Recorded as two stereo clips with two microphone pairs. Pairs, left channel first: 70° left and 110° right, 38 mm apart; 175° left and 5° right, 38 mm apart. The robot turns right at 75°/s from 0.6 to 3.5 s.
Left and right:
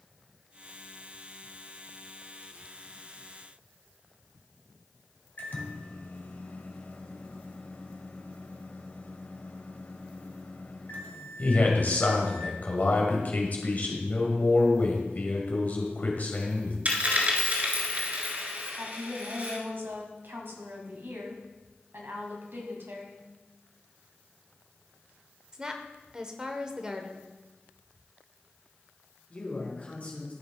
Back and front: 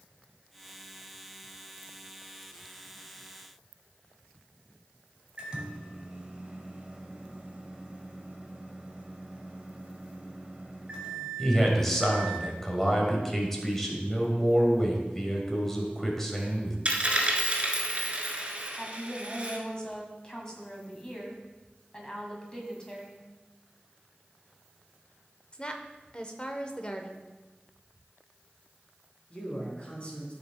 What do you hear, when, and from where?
5.4 s a microwave: 50° left, 1.6 m
11.4 s a man speaking: 95° left, 2.0 m
16.9 s a dropped coin: 65° right, 1.5 m
18.8 s a woman speaking: 115° right, 2 m
25.5 s a woman speaking: 160° right, 0.9 m
29.3 s a man speaking: 120° left, 3 m